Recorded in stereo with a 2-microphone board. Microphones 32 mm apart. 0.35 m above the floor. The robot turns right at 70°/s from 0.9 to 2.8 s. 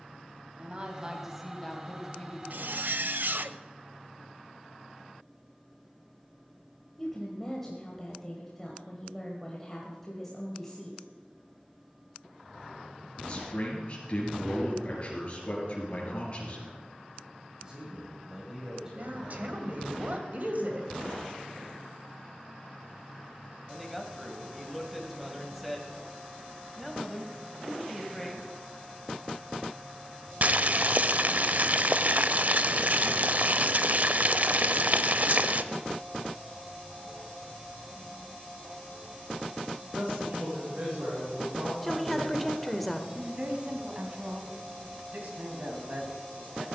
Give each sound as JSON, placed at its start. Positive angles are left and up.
{"t": 0.6, "sound": "a woman speaking", "azimuth_deg": -35, "distance_m": 2.5}
{"t": 2.5, "sound": "a zipper", "side_deg": -60, "distance_m": 0.5}
{"t": 7.0, "sound": "a woman speaking", "side_deg": 10, "distance_m": 1.7}
{"t": 13.2, "sound": "a man speaking", "side_deg": 35, "distance_m": 5.0}
{"t": 17.6, "sound": "a man speaking", "side_deg": -20, "distance_m": 2.0}
{"t": 18.9, "sound": "a woman speaking", "side_deg": -50, "distance_m": 2.0}
{"t": 23.7, "sound": "a man speaking", "side_deg": -5, "distance_m": 1.7}
{"t": 30.4, "sound": "boiling", "side_deg": -50, "distance_m": 0.5}
{"t": 40.0, "sound": "a woman speaking", "side_deg": -60, "distance_m": 4.5}
{"t": 41.8, "sound": "a woman speaking", "side_deg": 5, "distance_m": 1.2}
{"t": 43.1, "sound": "a woman speaking", "side_deg": -40, "distance_m": 2.0}
{"t": 45.1, "sound": "a man speaking", "side_deg": -50, "distance_m": 3.0}